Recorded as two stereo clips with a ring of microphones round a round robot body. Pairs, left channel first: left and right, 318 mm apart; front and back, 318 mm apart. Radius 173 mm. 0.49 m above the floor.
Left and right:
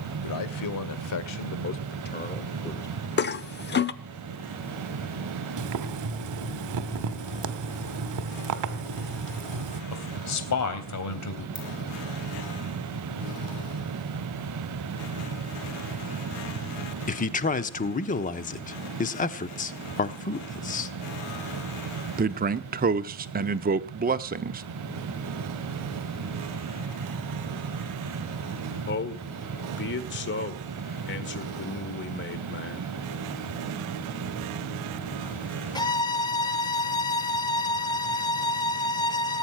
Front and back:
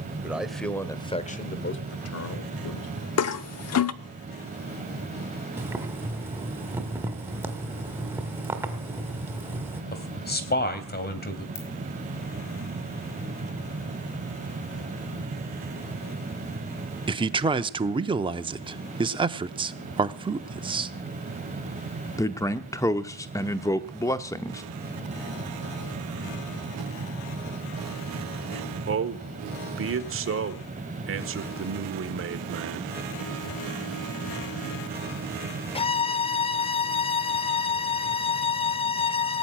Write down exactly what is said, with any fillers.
that I feel an affection, the most paternal. A spy fell into the If he tries to realize it, his efforts are fruitless. They drank toasts and invoked blessings. Oh, be it so, answered the newly made man.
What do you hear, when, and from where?
0.2 s a man speaking: 95° left, 2 m; by 3.1 s 5° left, 2 m
3.2 s a toilet flushing: 35° left, 0.9 m
5.6 s boiling: 95° right, 1.3 m
9.9 s a man speaking: 60° left, 3 m
11.6 s a ringtone: 35° left, 6.5 m
17.1 s a man speaking: 125° left, 0.9 m
22.2 s a man speaking: 70° right, 0.8 m
28.9 s a man speaking: 140° left, 1.5 m
35.8 s a violin: 35° left, 0.9 m